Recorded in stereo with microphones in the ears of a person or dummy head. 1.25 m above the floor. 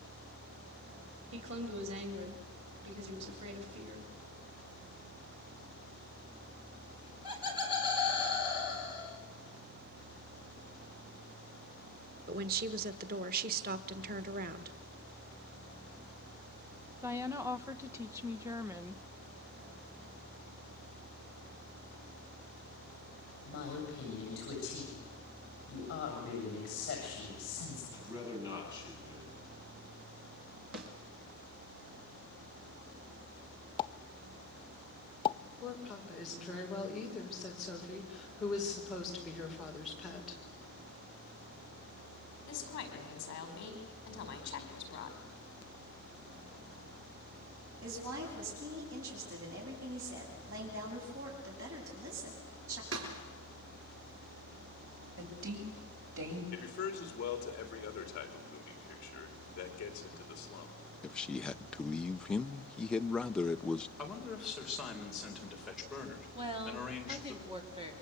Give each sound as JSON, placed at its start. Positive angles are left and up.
{"t": 1.3, "sound": "a woman speaking", "side_deg": -65, "distance_m": 4.5}
{"t": 7.0, "sound": "laughter", "side_deg": -25, "distance_m": 4.5}
{"t": 12.3, "sound": "a woman speaking", "side_deg": -45, "distance_m": 1.2}
{"t": 17.0, "sound": "a woman speaking", "side_deg": -20, "distance_m": 0.9}
{"t": 23.4, "sound": "a woman speaking", "side_deg": 50, "distance_m": 7.5}
{"t": 27.9, "sound": "a man speaking", "side_deg": -25, "distance_m": 8.5}
{"t": 30.7, "sound": "a snare drum", "side_deg": -70, "distance_m": 3.0}
{"t": 33.8, "sound": "a pop", "side_deg": 20, "distance_m": 0.6}
{"t": 35.6, "sound": "a woman speaking", "side_deg": -5, "distance_m": 4.5}
{"t": 42.5, "sound": "a woman speaking", "side_deg": 60, "distance_m": 4.5}
{"t": 47.8, "sound": "a woman speaking", "side_deg": -80, "distance_m": 8.5}
{"t": 52.9, "sound": "a thud", "side_deg": -75, "distance_m": 4.5}
{"t": 55.2, "sound": "a woman speaking", "side_deg": -85, "distance_m": 6.0}
{"t": 56.5, "sound": "a man speaking", "side_deg": 50, "distance_m": 3.5}
{"t": 61.0, "sound": "a man speaking", "side_deg": 0, "distance_m": 0.6}
{"t": 64.0, "sound": "a man speaking", "side_deg": -5, "distance_m": 4.0}
{"t": 66.3, "sound": "a woman speaking", "side_deg": -35, "distance_m": 3.0}